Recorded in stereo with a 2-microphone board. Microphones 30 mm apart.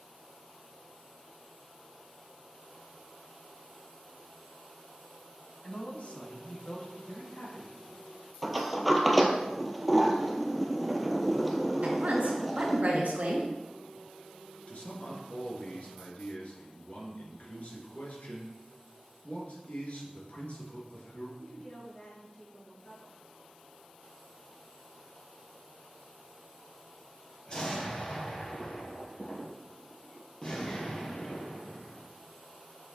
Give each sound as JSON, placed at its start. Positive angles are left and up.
{"t": 5.6, "sound": "a man speaking", "side_deg": 35, "distance_m": 1.3}
{"t": 8.4, "sound": "a sliding door", "side_deg": 0, "distance_m": 1.0}
{"t": 11.8, "sound": "a woman speaking", "side_deg": -60, "distance_m": 2.5}
{"t": 14.7, "sound": "a man speaking", "side_deg": 55, "distance_m": 2.5}
{"t": 21.4, "sound": "a woman speaking", "side_deg": 35, "distance_m": 3.0}
{"t": 27.5, "sound": "an explosion", "side_deg": 35, "distance_m": 3.0}